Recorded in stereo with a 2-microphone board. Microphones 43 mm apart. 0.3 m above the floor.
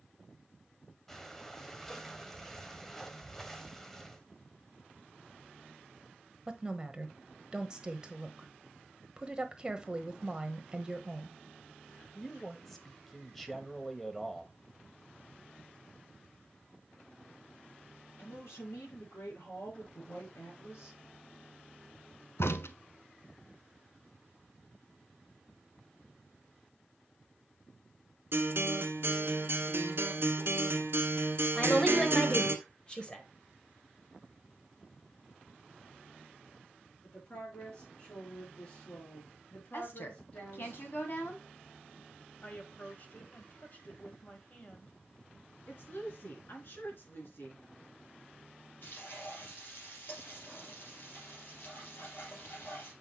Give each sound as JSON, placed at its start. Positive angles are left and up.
{"t": 1.1, "sound": "breathing", "side_deg": 10, "distance_m": 1.0}
{"t": 6.5, "sound": "a woman speaking", "side_deg": -20, "distance_m": 1.2}
{"t": 12.2, "sound": "a man speaking", "side_deg": 5, "distance_m": 1.1}
{"t": 18.2, "sound": "a man speaking", "side_deg": 75, "distance_m": 6.0}
{"t": 22.4, "sound": "a crack", "side_deg": 85, "distance_m": 0.6}
{"t": 28.3, "sound": "a guitar", "side_deg": -65, "distance_m": 1.5}
{"t": 31.6, "sound": "a woman speaking", "side_deg": 25, "distance_m": 1.4}
{"t": 37.0, "sound": "a woman speaking", "side_deg": 40, "distance_m": 5.0}
{"t": 39.7, "sound": "a woman speaking", "side_deg": 60, "distance_m": 2.0}
{"t": 42.4, "sound": "a woman speaking", "side_deg": 40, "distance_m": 1.7}
{"t": 45.7, "sound": "a woman speaking", "side_deg": 60, "distance_m": 3.5}
{"t": 48.8, "sound": "frying", "side_deg": 55, "distance_m": 4.0}